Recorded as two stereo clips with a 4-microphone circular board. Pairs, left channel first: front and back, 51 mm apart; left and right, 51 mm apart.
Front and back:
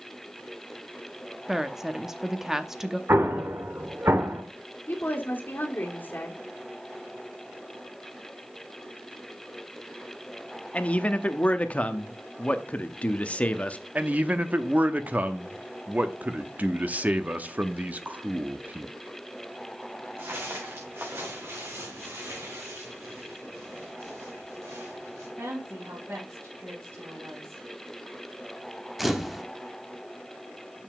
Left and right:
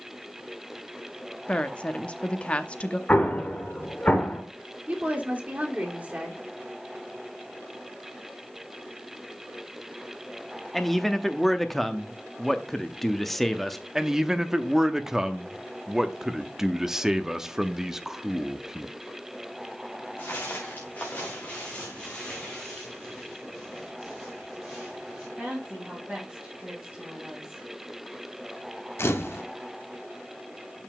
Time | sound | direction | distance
1.5 | a woman speaking | 105° left | 0.7 m
3.1 | an explosion | 145° left | 1.5 m
4.9 | a woman speaking | 40° right | 1.9 m
10.7 | a man speaking | 10° left | 0.7 m
13.9 | a man speaking | 165° right | 0.7 m
20.2 | footsteps | 135° left | 3.5 m
25.4 | a woman speaking | 155° right | 3.5 m
29.0 | a camera shutter | 90° left | 1.0 m